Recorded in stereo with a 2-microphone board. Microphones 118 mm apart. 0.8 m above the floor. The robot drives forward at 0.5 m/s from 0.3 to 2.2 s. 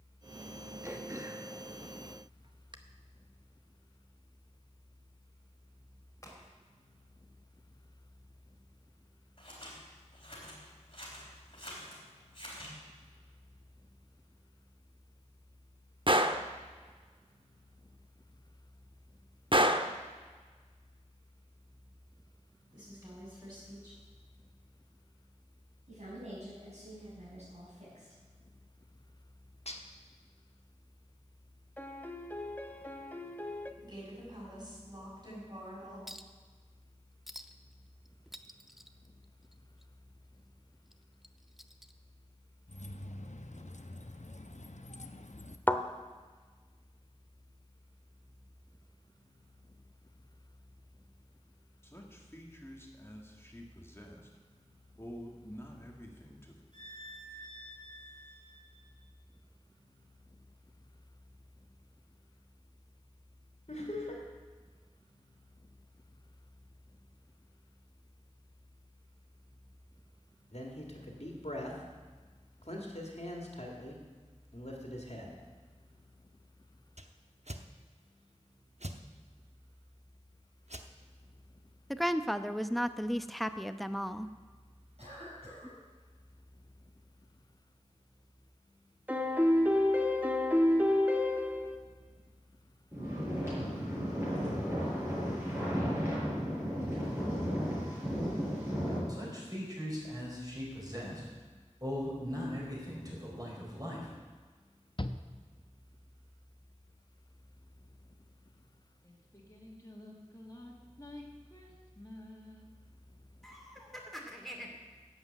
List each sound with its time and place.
0.8 s throat clearing: 20° right (ahead or behind), 1.2 m; by 2.8 s 35° right (ahead or behind), 0.7 m
6.2 s a crack: 25° left (ahead or behind), 2.5 m
9.4 s scissors: 45° left (ahead or behind), 4 m
16.1 s a gunshot: 45° right (ahead or behind), 0.7 m
22.7 s a woman speaking: 30° right (ahead or behind), 6.5 m
25.9 s a woman speaking: 65° right (ahead or behind), 5.5 m
29.6 s dishes clattering: 55° left (ahead or behind), 1.1 m
31.8 s a piano: 15° left (ahead or behind), 0.8 m
33.8 s a woman speaking: 35° right (ahead or behind), 6 m
36.1 s a clink: centre (ahead or behind), 0.6 m
42.7 s keys jangling: 70° left (ahead or behind), 0.6 m
45.7 s a thud: 15° left (ahead or behind), 0.6 m
51.8 s a man speaking: 20° left (ahead or behind), 2.0 m
56.7 s a violin: 75° right (ahead or behind), 7 m
63.7 s laughter: 60° left (ahead or behind), 2.5 m
70.5 s a man speaking: 60° left (ahead or behind), 2 m
77.0 s a whoosh: 65° right (ahead or behind), 0.8 m
81.9 s a woman speaking: centre (ahead or behind), 0.5 m
85.0 s a cough: 60° right (ahead or behind), 6.5 m
89.1 s a piano: 15° right (ahead or behind), 1.1 m
92.9 s snoring: 20° right (ahead or behind), 6 m
99.1 s a man speaking: 30° right (ahead or behind), 4.5 m
105.0 s a shout: 40° left (ahead or behind), 0.7 m
109.0 s singing: 30° left (ahead or behind), 1.7 m
113.4 s laughter: centre (ahead or behind), 2.5 m